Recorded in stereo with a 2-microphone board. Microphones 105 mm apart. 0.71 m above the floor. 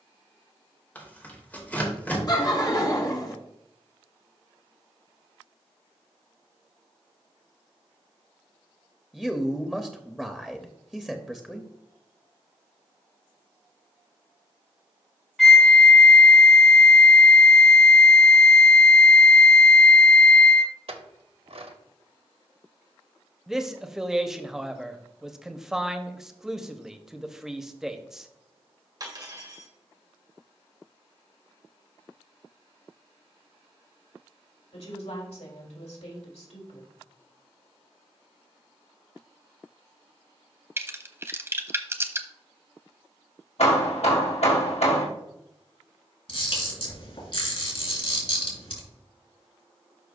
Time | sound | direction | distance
0.9 | tearing paper | 15° left (ahead or behind) | 2.5 m
2.3 | laughter | 35° left (ahead or behind) | 1.9 m
9.1 | a man speaking | 5° left (ahead or behind) | 0.8 m
15.4 | a flute | centre (ahead or behind) | 0.9 m
20.9 | a clink | 70° right (ahead or behind) | 1.1 m
23.5 | a man speaking | 5° right (ahead or behind) | 0.9 m
29.0 | cutlery clinking | 35° right (ahead or behind) | 1.8 m
34.7 | a woman speaking | 80° left | 3.5 m
40.8 | a crack | 25° right (ahead or behind) | 0.9 m
43.6 | hammering | 85° left | 2.5 m
46.3 | a camera shutter | 65° left (ahead or behind) | 3.5 m